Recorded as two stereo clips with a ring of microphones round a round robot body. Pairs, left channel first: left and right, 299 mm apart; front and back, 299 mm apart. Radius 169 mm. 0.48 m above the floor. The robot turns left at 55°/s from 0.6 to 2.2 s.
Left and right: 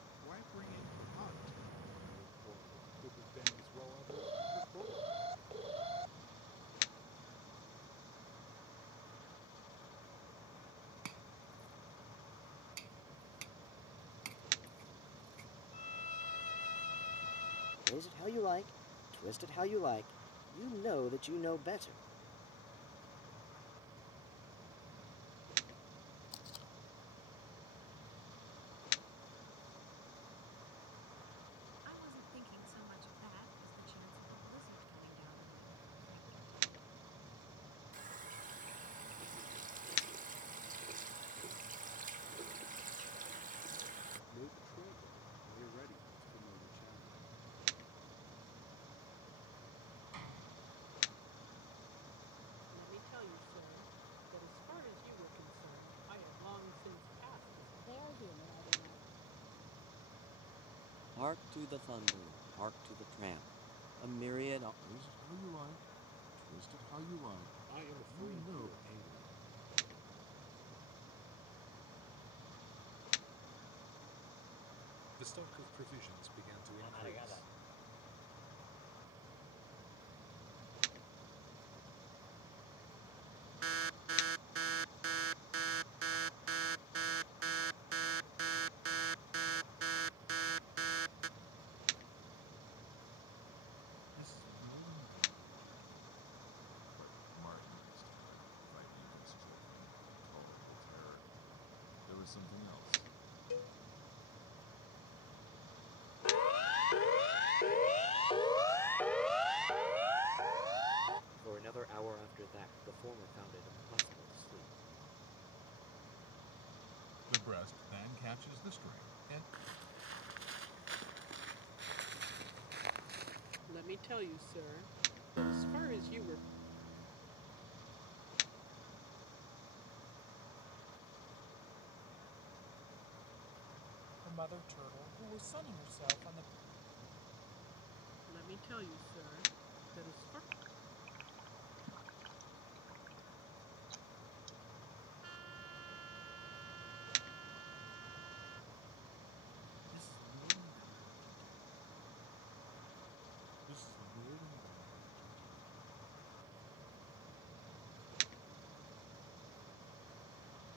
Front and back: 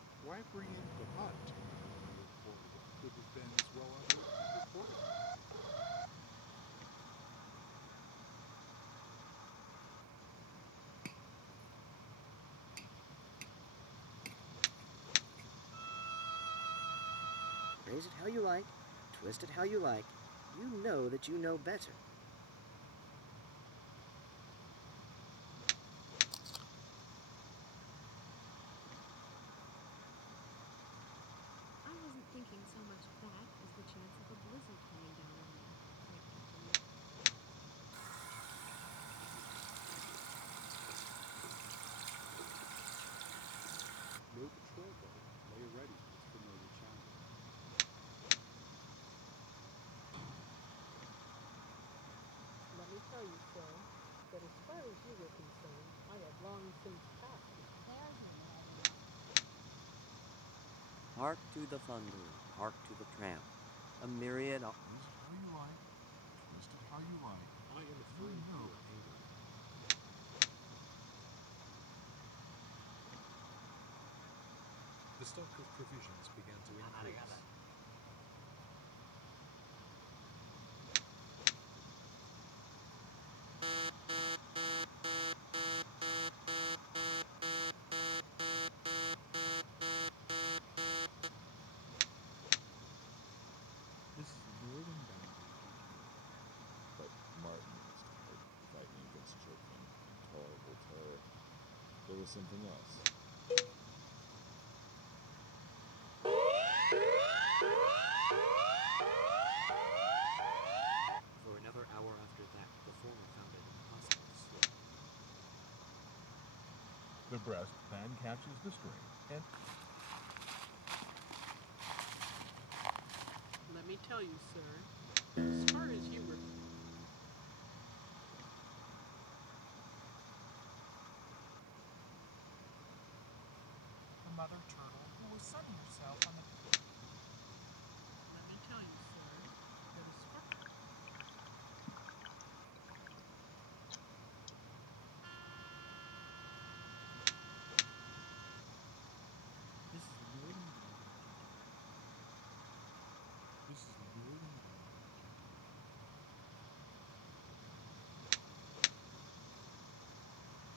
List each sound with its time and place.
0.2 s a man speaking: 85° left; by 5.1 s 5° right
4.1 s an alarm: 160° right
11.1 s chopping: 115° right
15.7 s a violin: 150° left
17.9 s a man speaking: 150° left
26.3 s tape being pulled: 90° left
31.9 s a woman speaking: 75° right
37.9 s a running tap: 155° right
44.3 s a man speaking: 130° left
50.1 s a door slam: 105° right
52.7 s a woman speaking: 105° right
57.8 s a woman speaking: 160° left
61.2 s a man speaking: 110° right
64.8 s a man speaking: 165° right
67.7 s a man speaking: 145° right
75.2 s a man speaking: 130° right
76.8 s a man speaking: 155° left
83.6 s an alarm: 110° right
94.2 s a man speaking: 90° right
97.0 s a man speaking: 115° left
103.5 s a cowbell: 70° left
106.2 s a siren: 110° left; by 111.2 s 165° right
111.3 s a man speaking: 175° right
117.3 s a man speaking: 95° right
119.5 s footsteps: 135° right; by 123.6 s 150° right
123.7 s a woman speaking: 145° right
125.4 s a guitar: 110° right
134.2 s a woman speaking: 160° right
138.3 s a woman speaking: 175° right
140.5 s a gasp: 50° right
145.2 s a trumpet: 130° right
149.9 s a man speaking: 110° right
153.7 s a man speaking: 135° right